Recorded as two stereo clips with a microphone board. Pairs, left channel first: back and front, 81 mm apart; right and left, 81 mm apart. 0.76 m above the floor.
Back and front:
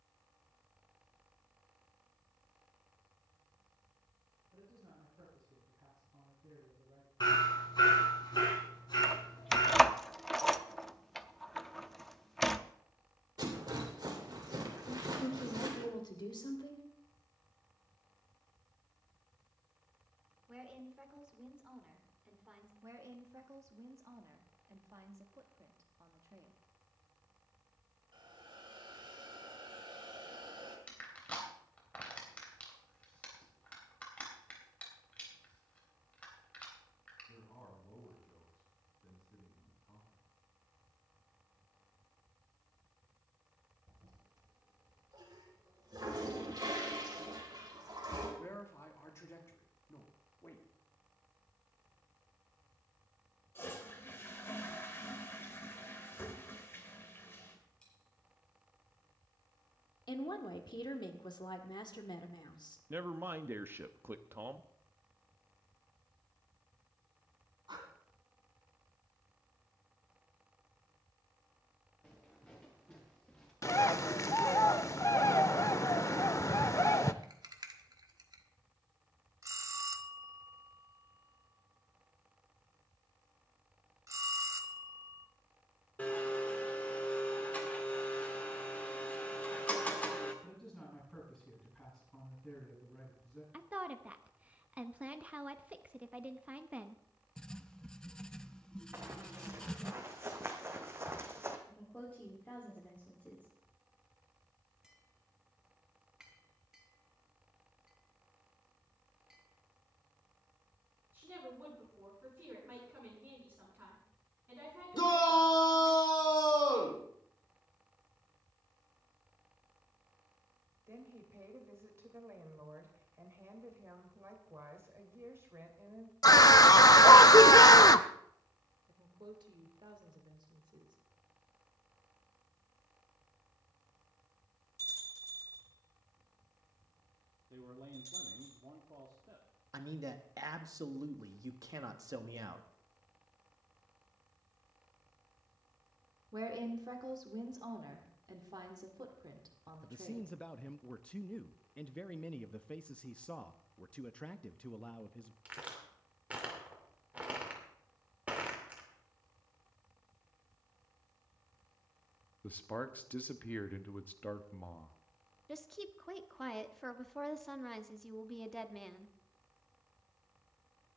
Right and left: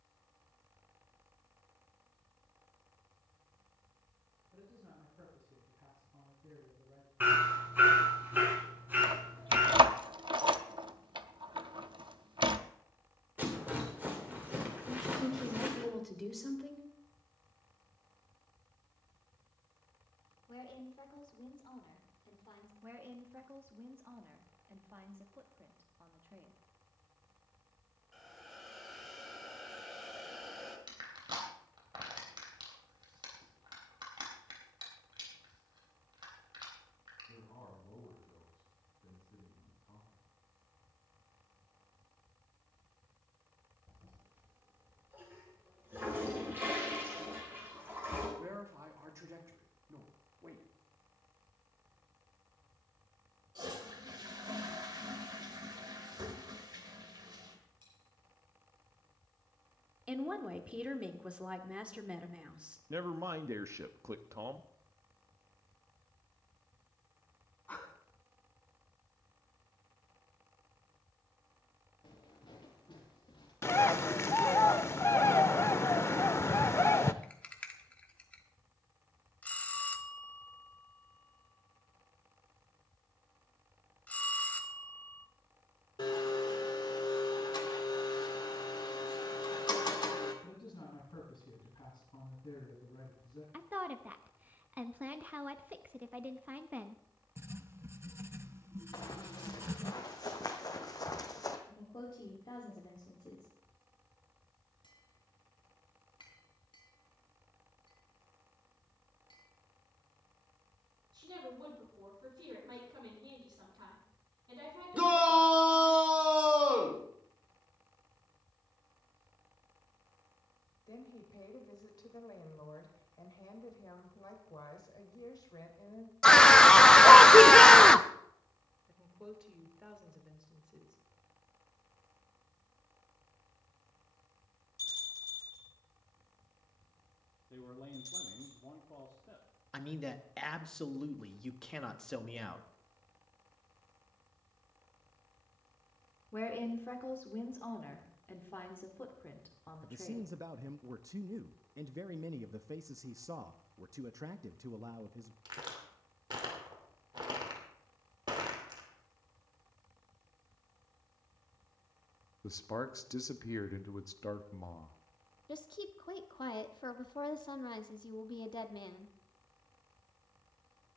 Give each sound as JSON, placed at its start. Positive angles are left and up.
{"t": 4.5, "sound": "a man speaking", "azimuth_deg": 40, "distance_m": 9.5}
{"t": 7.2, "sound": "hammering", "azimuth_deg": 155, "distance_m": 4.0}
{"t": 9.0, "sound": "keys jangling", "azimuth_deg": 95, "distance_m": 0.6}
{"t": 13.4, "sound": "a rattle", "azimuth_deg": 25, "distance_m": 3.0}
{"t": 14.9, "sound": "a woman speaking", "azimuth_deg": 180, "distance_m": 3.0}
{"t": 20.5, "sound": "a woman speaking", "azimuth_deg": -75, "distance_m": 2.5}
{"t": 22.8, "sound": "a woman speaking", "azimuth_deg": 35, "distance_m": 1.6}
{"t": 28.1, "sound": "a hiss", "azimuth_deg": 0, "distance_m": 2.5}
{"t": 30.9, "sound": "crushing", "azimuth_deg": 105, "distance_m": 3.5}
{"t": 37.3, "sound": "a man speaking", "azimuth_deg": -125, "distance_m": 6.5}
{"t": 43.9, "sound": "a toilet flushing", "azimuth_deg": 25, "distance_m": 4.0}
{"t": 48.4, "sound": "a man speaking", "azimuth_deg": 135, "distance_m": 1.8}
{"t": 53.5, "sound": "a toilet flushing", "azimuth_deg": 120, "distance_m": 1.9}
{"t": 57.8, "sound": "a dropped coin", "azimuth_deg": 100, "distance_m": 6.0}
{"t": 60.1, "sound": "a woman speaking", "azimuth_deg": 165, "distance_m": 1.6}
{"t": 62.9, "sound": "a man speaking", "azimuth_deg": 50, "distance_m": 0.7}
{"t": 67.7, "sound": "breathing", "azimuth_deg": -20, "distance_m": 2.5}
{"t": 72.0, "sound": "footsteps", "azimuth_deg": -105, "distance_m": 5.0}
{"t": 73.6, "sound": "a bird", "azimuth_deg": -140, "distance_m": 0.6}
{"t": 77.2, "sound": "a rattle", "azimuth_deg": -20, "distance_m": 1.3}
{"t": 79.4, "sound": "a bell", "azimuth_deg": -25, "distance_m": 0.7}
{"t": 86.0, "sound": "a blender", "azimuth_deg": -110, "distance_m": 2.0}
{"t": 90.4, "sound": "a man speaking", "azimuth_deg": -95, "distance_m": 6.0}
{"t": 93.5, "sound": "a woman speaking", "azimuth_deg": 50, "distance_m": 0.8}
{"t": 97.4, "sound": "writing", "azimuth_deg": 110, "distance_m": 0.5}
{"t": 98.9, "sound": "running footsteps", "azimuth_deg": -60, "distance_m": 3.5}
{"t": 101.7, "sound": "a woman speaking", "azimuth_deg": -110, "distance_m": 2.5}
{"t": 104.8, "sound": "tapping", "azimuth_deg": -85, "distance_m": 4.0}
{"t": 111.1, "sound": "a woman speaking", "azimuth_deg": 65, "distance_m": 9.5}
{"t": 114.9, "sound": "a shout", "azimuth_deg": 165, "distance_m": 3.0}
{"t": 120.9, "sound": "a woman speaking", "azimuth_deg": -55, "distance_m": 3.0}
{"t": 126.2, "sound": "a scream", "azimuth_deg": -170, "distance_m": 0.7}
{"t": 128.9, "sound": "a woman speaking", "azimuth_deg": 10, "distance_m": 2.5}
{"t": 134.8, "sound": "a bell", "azimuth_deg": -130, "distance_m": 5.0}
{"t": 137.5, "sound": "a man speaking", "azimuth_deg": -35, "distance_m": 1.5}
{"t": 139.7, "sound": "a man speaking", "azimuth_deg": -10, "distance_m": 1.1}
{"t": 146.3, "sound": "a woman speaking", "azimuth_deg": -30, "distance_m": 1.9}
{"t": 149.8, "sound": "a man speaking", "azimuth_deg": 110, "distance_m": 0.5}
{"t": 155.4, "sound": "a crack", "azimuth_deg": 70, "distance_m": 2.5}
{"t": 162.4, "sound": "a man speaking", "azimuth_deg": -115, "distance_m": 0.9}
{"t": 165.5, "sound": "a woman speaking", "azimuth_deg": -95, "distance_m": 1.0}